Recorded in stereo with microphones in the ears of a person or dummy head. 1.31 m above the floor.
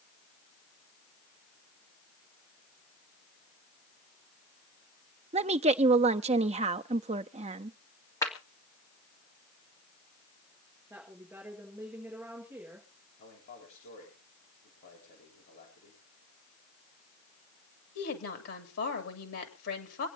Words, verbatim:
Let me get you a lunch anyhow, implored Anne. That will be better than leaving it around here. Telling father's story, replied Teddy with alacrity. He had not gone far when he met friend Fox.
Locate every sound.
5.3 s a woman speaking: 30° right (ahead or behind), 0.6 m
8.2 s a clap: 20° left (ahead or behind), 2.5 m
10.9 s a woman speaking: 10° right (ahead or behind), 4.5 m
13.2 s a man speaking: 55° left (ahead or behind), 7.5 m
17.9 s a woman speaking: 85° left, 3 m